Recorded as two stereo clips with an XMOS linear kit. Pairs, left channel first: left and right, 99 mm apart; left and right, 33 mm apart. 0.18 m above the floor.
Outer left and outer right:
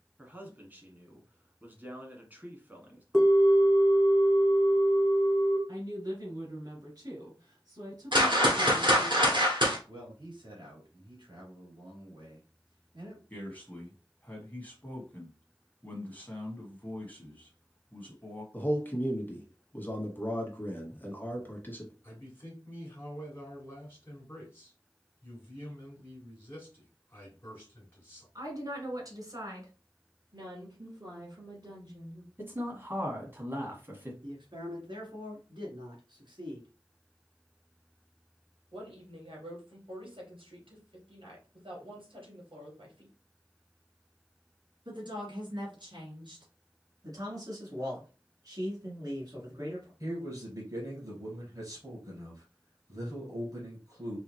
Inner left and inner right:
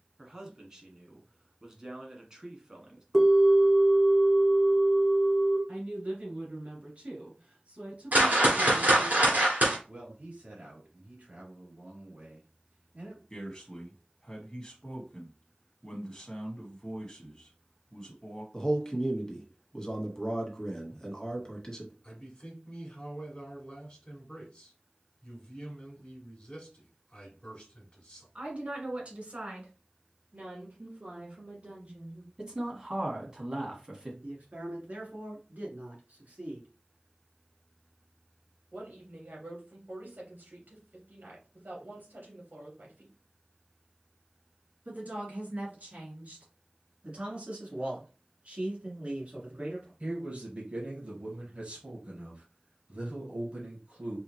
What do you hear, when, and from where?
0.2 s a man speaking: 20° right (ahead or behind), 1.5 m
3.1 s a bell: centre (ahead or behind), 1.5 m
5.7 s a woman speaking: 40° right (ahead or behind), 3.5 m
8.1 s a whoosh: 60° right (ahead or behind), 1.9 m
9.9 s a man speaking: 55° right (ahead or behind), 3 m
13.3 s a man speaking: 20° left (ahead or behind), 1.0 m
18.5 s a man speaking: 20° left (ahead or behind), 1.3 m
22.0 s a man speaking: 25° left (ahead or behind), 2 m
28.4 s a woman speaking: 40° right (ahead or behind), 1.8 m
30.3 s a woman speaking: 45° right (ahead or behind), 2.5 m
32.4 s a man speaking: 25° right (ahead or behind), 1.4 m
34.2 s a man speaking: 55° right (ahead or behind), 2 m
38.7 s a woman speaking: 70° right (ahead or behind), 3 m
44.9 s a woman speaking: 55° right (ahead or behind), 2.5 m
47.0 s a man speaking: 40° right (ahead or behind), 2 m
50.0 s a man speaking: 35° right (ahead or behind), 2.5 m